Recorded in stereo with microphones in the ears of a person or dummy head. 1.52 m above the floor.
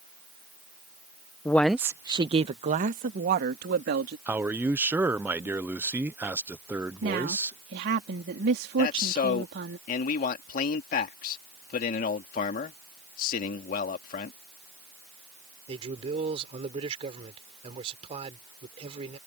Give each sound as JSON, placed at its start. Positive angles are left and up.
{"t": 1.4, "sound": "a woman speaking", "side_deg": 10}
{"t": 4.3, "sound": "a man speaking", "side_deg": -15}
{"t": 7.0, "sound": "a woman speaking", "side_deg": -65}
{"t": 8.8, "sound": "a man speaking", "side_deg": 45}
{"t": 15.7, "sound": "a man speaking", "side_deg": -35}